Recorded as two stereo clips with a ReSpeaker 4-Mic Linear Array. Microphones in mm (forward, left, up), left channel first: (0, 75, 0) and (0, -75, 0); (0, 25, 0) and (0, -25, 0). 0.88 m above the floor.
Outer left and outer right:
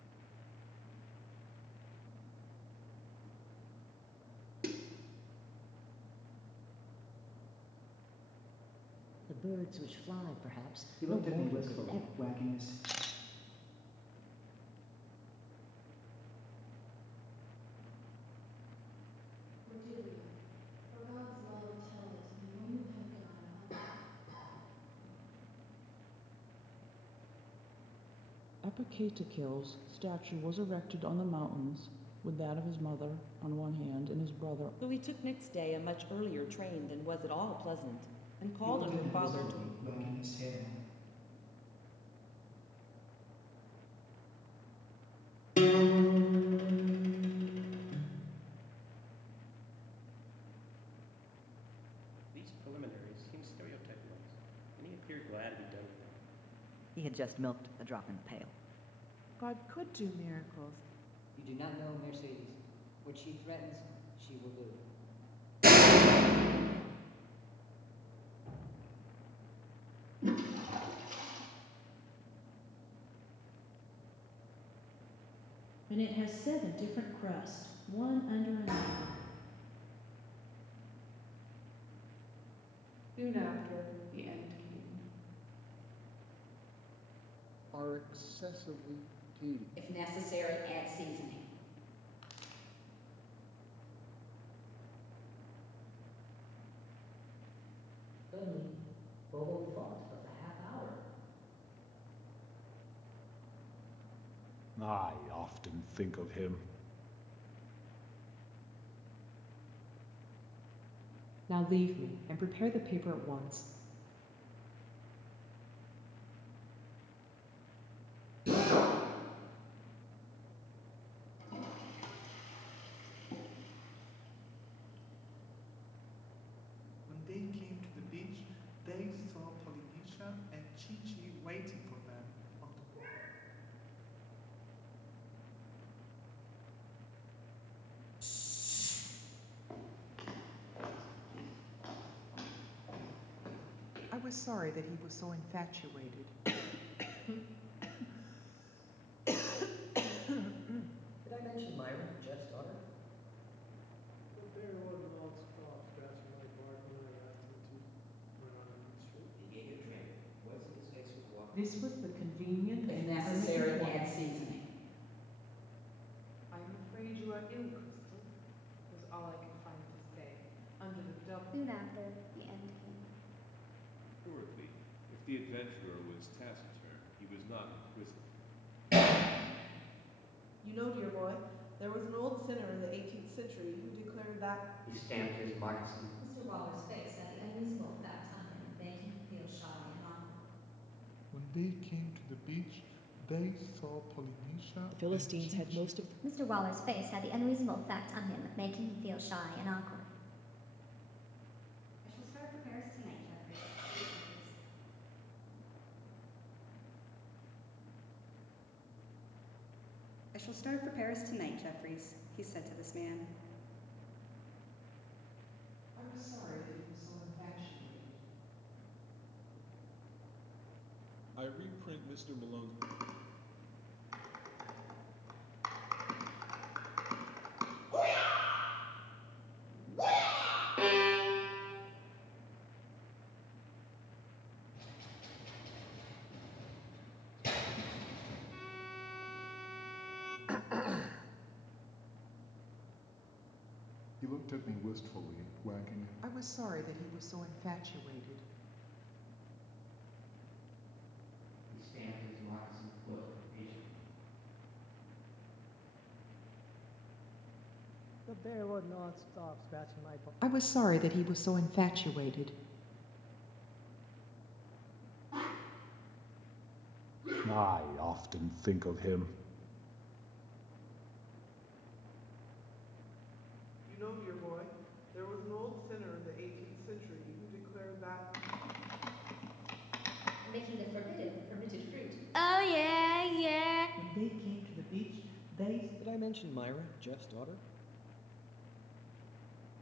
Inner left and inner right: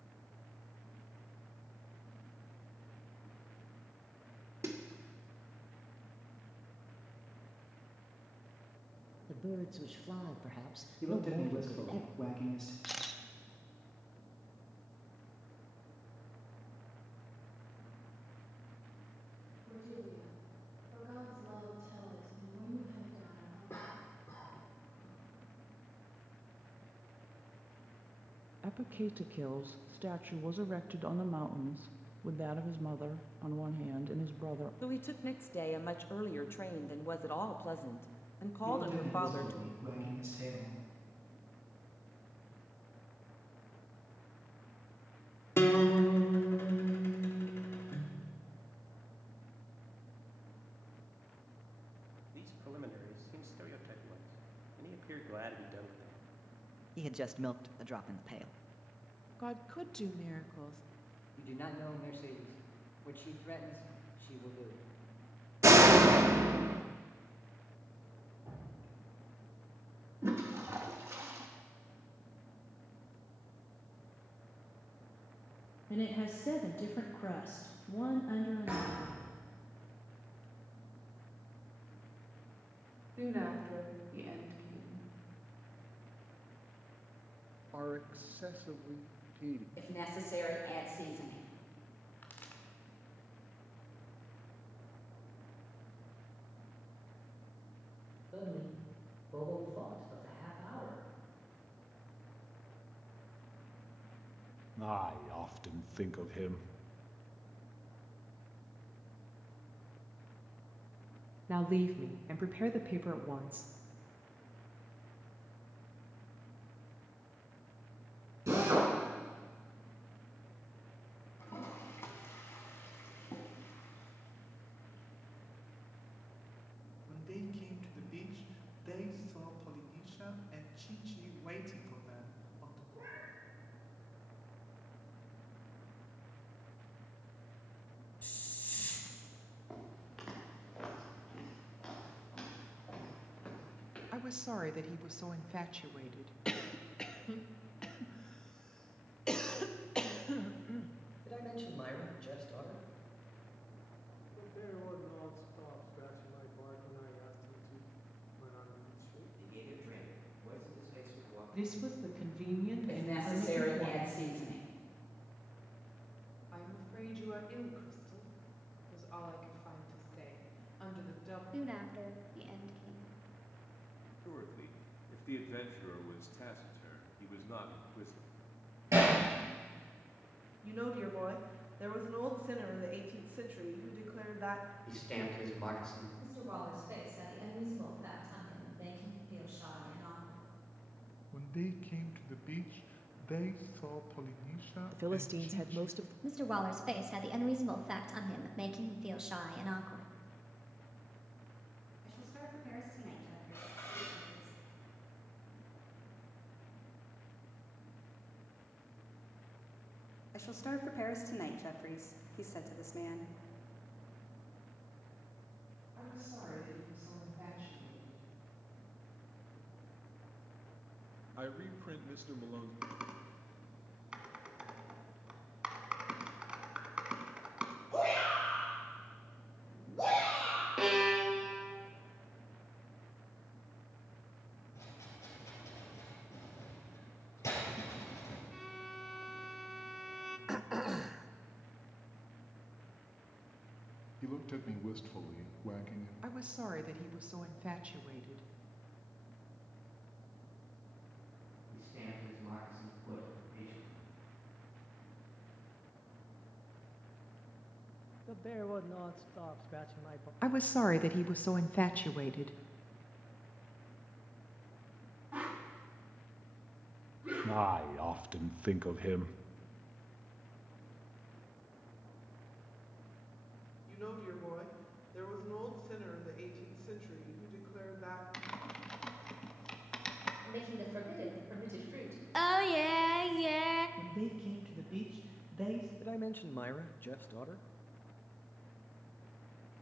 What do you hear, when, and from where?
4.6 s a snare drum: 75° right (ahead or behind), 1.6 m
9.3 s a man speaking: 5° right (ahead or behind), 0.9 m
11.0 s a man speaking: 10° left (ahead or behind), 1.7 m
12.8 s a camera shutter: centre (ahead or behind), 0.9 m
19.7 s a woman speaking: 65° right (ahead or behind), 5.5 m
23.7 s a cough: 50° left (ahead or behind), 2.5 m
28.6 s a woman speaking: 35° right (ahead or behind), 0.5 m
34.8 s a woman speaking: 50° left (ahead or behind), 1.0 m
38.6 s a man speaking: 75° right (ahead or behind), 7.5 m
45.6 s a guitar: 55° left (ahead or behind), 1.6 m
52.3 s a man speaking: 70° right (ahead or behind), 1.4 m
57.0 s a man speaking: 10° right (ahead or behind), 0.5 m
59.4 s a woman speaking: 15° left (ahead or behind), 0.7 m
61.4 s a man speaking: 45° left (ahead or behind), 1.9 m
65.6 s a door slam: 80° right, 0.9 m
68.5 s dripping: 60° right (ahead or behind), 3.5 m
70.2 s a toilet flushing: 55° right (ahead or behind), 1.6 m
75.9 s a woman speaking: 50° left (ahead or behind), 1.2 m
78.7 s a thud: 45° right (ahead or behind), 7 m
83.2 s a woman speaking: 55° right (ahead or behind), 3 m
87.7 s a man speaking: 35° right (ahead or behind), 0.7 m
89.8 s a woman speaking: 60° left (ahead or behind), 3.5 m
92.2 s a pop: 40° left (ahead or behind), 1.8 m
98.3 s a man speaking: 30° right (ahead or behind), 3 m
104.8 s a man speaking: centre (ahead or behind), 0.6 m
111.5 s a woman speaking: 35° right (ahead or behind), 0.8 m
118.5 s a drill: 90° right, 5 m
121.4 s a toilet flushing: 55° left (ahead or behind), 1.9 m
127.1 s a man speaking: centre (ahead or behind), 2.5 m
132.9 s a cat meowing: 80° right, 4 m
138.2 s a hiss: 35° left (ahead or behind), 1.5 m
139.7 s footsteps: 5° right (ahead or behind), 4.5 m; by 144.0 s 20° left (ahead or behind), 8.5 m
144.1 s a woman speaking: 15° right (ahead or behind), 0.9 m
146.4 s a cough: 15° left (ahead or behind), 1.3 m
151.2 s a man speaking: 15° left (ahead or behind), 3 m
154.4 s a man speaking: 80° left, 2 m
159.4 s a man speaking: 65° right (ahead or behind), 7.5 m
161.5 s a woman speaking: 15° right (ahead or behind), 1.6 m
162.9 s a woman speaking: 35° left (ahead or behind), 2.5 m
166.5 s a woman speaking: 10° left (ahead or behind), 3.5 m
171.5 s a woman speaking: 20° right (ahead or behind), 1.6 m
174.2 s a man speaking: 60° left (ahead or behind), 1.3 m
178.9 s hammering: 75° right (ahead or behind), 9 m
180.6 s a woman speaking: 35° right (ahead or behind), 1.8 m
184.9 s a man speaking: 15° left (ahead or behind), 3.5 m
186.2 s a woman speaking: 70° right (ahead or behind), 4.5 m
191.3 s a man speaking: 35° left (ahead or behind), 0.9 m
194.9 s a woman speaking: 50° right (ahead or behind), 0.5 m
196.2 s a woman speaking: 15° right (ahead or behind), 1.5 m
202.0 s a woman speaking: 5° right (ahead or behind), 8 m
203.5 s dishes clattering: 60° left (ahead or behind), 5.5 m
210.3 s a woman speaking: 80° left, 1.5 m
215.9 s a woman speaking: 45° right (ahead or behind), 6 m
221.4 s a man speaking: 45° right (ahead or behind), 0.9 m
222.8 s typing on a keyboard: 20° right (ahead or behind), 1.3 m
227.9 s a shout: 10° left (ahead or behind), 5.5 m
230.8 s a violin: 10° right (ahead or behind), 1.3 m
234.8 s a rattle: 75° left (ahead or behind), 4.5 m
238.5 s a violin: centre (ahead or behind), 0.9 m
240.5 s throat clearing: 10° right (ahead or behind), 0.5 m
244.2 s a man speaking: 20° left (ahead or behind), 1.3 m
246.2 s a woman speaking: 25° right (ahead or behind), 1.1 m
251.7 s a man speaking: 65° right (ahead or behind), 6 m
258.3 s a man speaking: 20° left (ahead or behind), 0.6 m
260.4 s a woman speaking: 35° left (ahead or behind), 0.5 m
265.3 s a whoosh: 30° right (ahead or behind), 1.6 m
267.4 s a man speaking: 25° right (ahead or behind), 0.5 m
273.9 s a woman speaking: 15° left (ahead or behind), 2.5 m
278.3 s typing on a keyboard: 15° left (ahead or behind), 1.0 m
280.4 s a woman speaking: 60° right (ahead or behind), 4 m
282.3 s singing: centre (ahead or behind), 0.6 m
284.0 s a man speaking: 20° right (ahead or behind), 1.4 m
286.0 s a man speaking: 45° left (ahead or behind), 0.6 m